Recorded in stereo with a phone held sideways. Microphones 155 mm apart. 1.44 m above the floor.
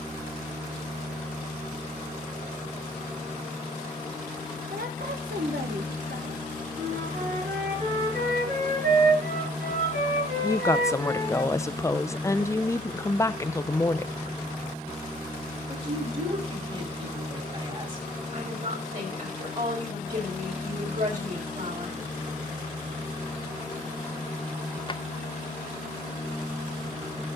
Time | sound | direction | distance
4.7 | a woman speaking | 80° right | 1.6 m
6.8 | a flute | 80° right | 6.5 m
10.4 | a woman speaking | 20° left (ahead or behind) | 0.6 m
15.7 | a woman speaking | 40° right (ahead or behind) | 4.5 m
18.3 | a woman speaking | 55° right (ahead or behind) | 6 m
24.9 | a drawer | 30° left (ahead or behind) | 0.5 m